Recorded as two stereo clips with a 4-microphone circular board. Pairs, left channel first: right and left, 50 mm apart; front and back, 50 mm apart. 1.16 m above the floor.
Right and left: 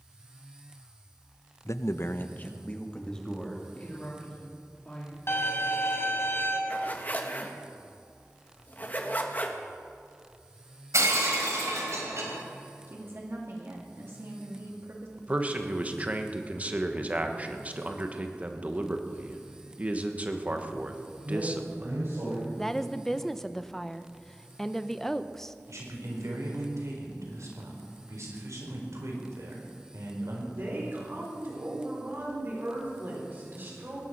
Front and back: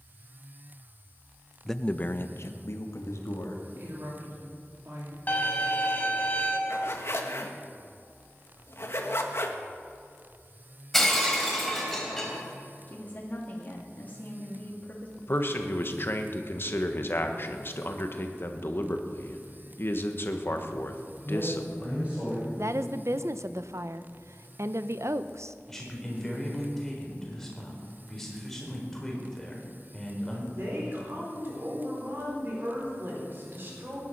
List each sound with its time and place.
1.6 s a man speaking: 85° right, 0.7 m; by 3.6 s 10° right, 2.5 m
3.7 s a woman speaking: 150° right, 2.5 m
5.3 s a violin: 55° right, 2 m
6.7 s a zipper: 35° right, 1.5 m
10.9 s breaking glass: 85° left, 3.5 m
12.9 s a woman speaking: 55° left, 2 m
15.2 s a man speaking: 35° left, 1.4 m
21.2 s a man speaking: 120° left, 6.5 m
22.6 s a woman speaking: 170° right, 0.7 m
25.7 s a man speaking: 85° left, 4.5 m
30.5 s a woman speaking: 135° left, 4 m